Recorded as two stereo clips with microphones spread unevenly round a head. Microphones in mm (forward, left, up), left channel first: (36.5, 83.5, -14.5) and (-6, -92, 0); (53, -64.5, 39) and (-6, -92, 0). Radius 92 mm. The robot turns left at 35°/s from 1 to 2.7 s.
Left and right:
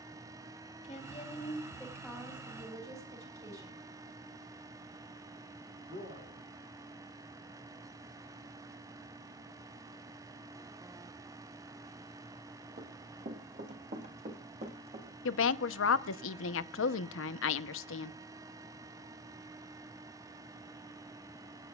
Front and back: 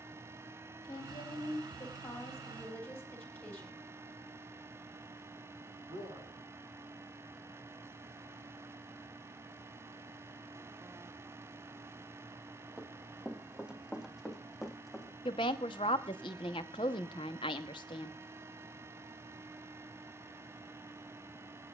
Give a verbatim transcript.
campaigning for the cause of religious education. War. Your bank was robbed this evening at closing time, I understand.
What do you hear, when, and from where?
0.8 s a woman speaking: 20° left, 4.5 m; by 3.8 s 40° right, 4.5 m
5.9 s a man speaking: 160° right, 7.5 m
12.8 s running footsteps: 70° right, 3 m; by 15.2 s 55° right, 4 m
15.2 s a woman speaking: 75° left, 0.8 m